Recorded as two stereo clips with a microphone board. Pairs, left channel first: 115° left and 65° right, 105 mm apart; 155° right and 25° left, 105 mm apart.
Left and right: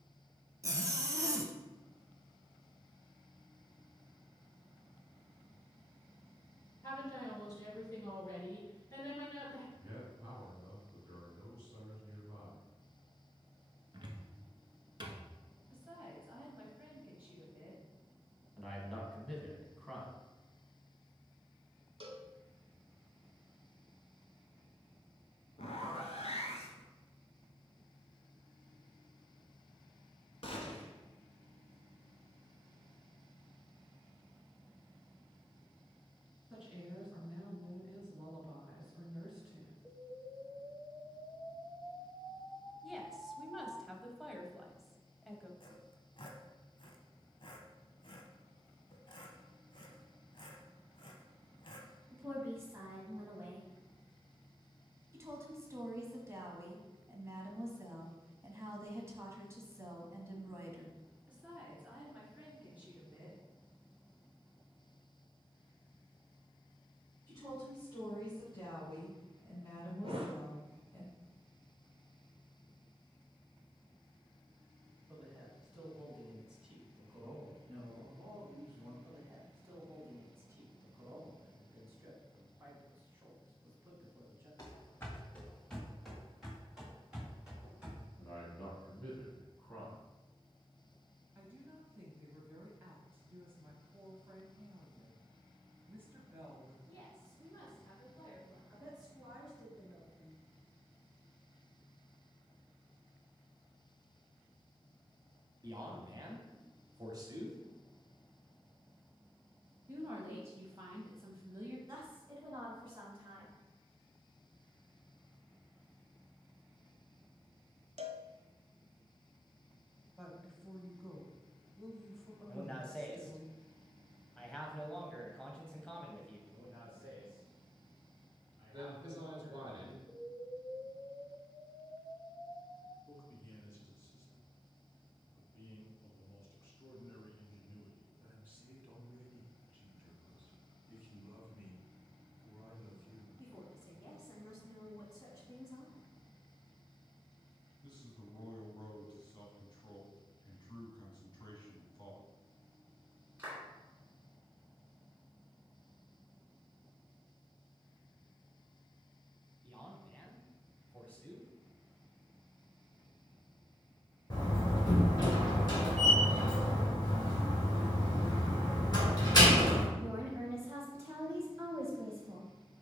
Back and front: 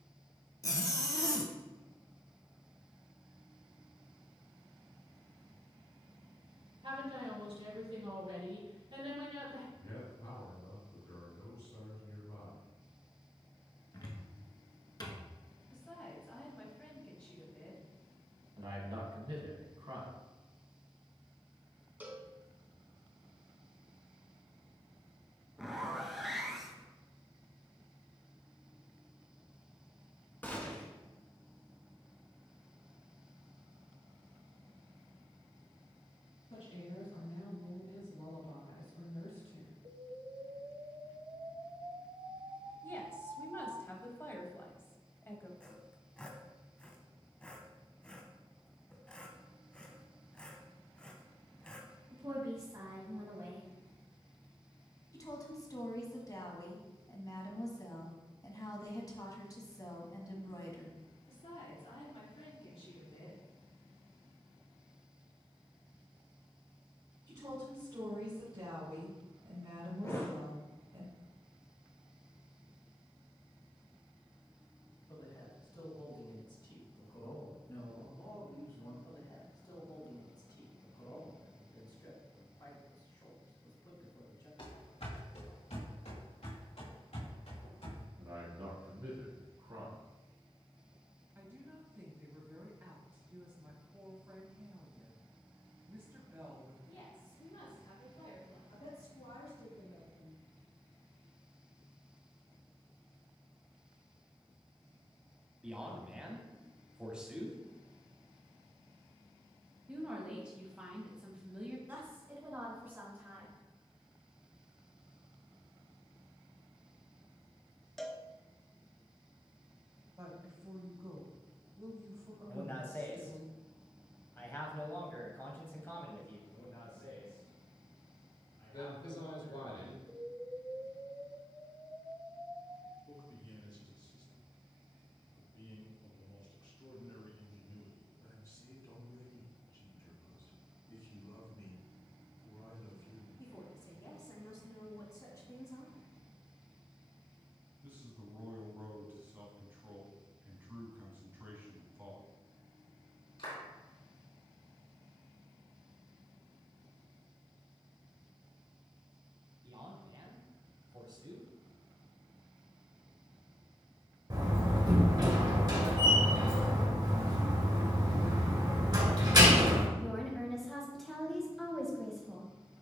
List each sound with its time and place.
0.6 s a zipper: 115° right, 0.7 m
6.8 s a woman speaking: 55° left, 3 m
9.8 s a man speaking: 125° right, 2.5 m
13.9 s a cupboard door: 110° right, 1.0 m
15.7 s a woman speaking: 110° right, 1.4 m
18.6 s a man speaking: 25° left, 2.0 m
22.0 s a cowbell: 50° right, 0.7 m
25.6 s a zipper: 110° left, 0.9 m
30.4 s a gunshot: 130° left, 1.1 m
36.5 s a woman speaking: 150° right, 3 m
39.9 s an explosion: 10° left, 0.7 m
42.8 s a woman speaking: 155° right, 1.0 m
45.6 s sawing: 125° left, 0.8 m
52.1 s a woman speaking: 15° right, 1.3 m
55.1 s a woman speaking: 120° right, 1.4 m
61.3 s a woman speaking: 140° right, 2.5 m
67.3 s a woman speaking: 65° left, 2.5 m
70.0 s a thud: 100° right, 1.5 m
75.1 s a man speaking: 150° right, 2 m
77.7 s a man speaking: 130° right, 2.5 m
79.0 s a man speaking: 125° right, 2 m
84.6 s running footsteps: 165° left, 1.6 m; by 88.0 s 150° right, 5.5 m
88.2 s a man speaking: 45° left, 1.5 m
91.3 s a woman speaking: 20° right, 1.1 m
96.9 s a woman speaking: 175° left, 2.5 m
98.7 s a woman speaking: 150° right, 3 m
105.6 s a man speaking: 55° right, 1.3 m
109.9 s a woman speaking: 45° right, 1.2 m
111.9 s a woman speaking: 25° right, 1.7 m
118.0 s a cowbell: 70° right, 0.7 m
120.2 s a woman speaking: 25° left, 1.4 m
122.5 s a man speaking: straight behind, 1.3 m
126.5 s a man speaking: 130° right, 2.5 m
128.7 s a man speaking: 125° right, 2 m
130.1 s an explosion: 95° left, 1.2 m
133.1 s a man speaking: 170° left, 2 m
138.1 s a man speaking: 135° right, 2.0 m
143.4 s a woman speaking: 160° left, 1.8 m
147.8 s a man speaking: 85° left, 2 m
153.4 s a clap: 140° right, 2.5 m
159.6 s a man speaking: 40° left, 1.3 m
164.3 s a door slam: 65° left, 2 m
170.0 s a woman speaking: 75° right, 1.0 m